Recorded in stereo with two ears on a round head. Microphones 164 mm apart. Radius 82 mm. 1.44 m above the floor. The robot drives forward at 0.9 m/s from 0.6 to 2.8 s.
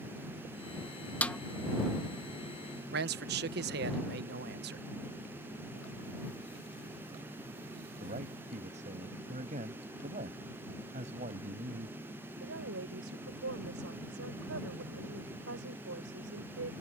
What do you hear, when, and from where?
1.2 s a snare drum: 5° left (ahead or behind)
2.9 s a man speaking: 60° right (ahead or behind)
8.0 s a man speaking: 40° right (ahead or behind)
12.4 s a woman speaking: 85° right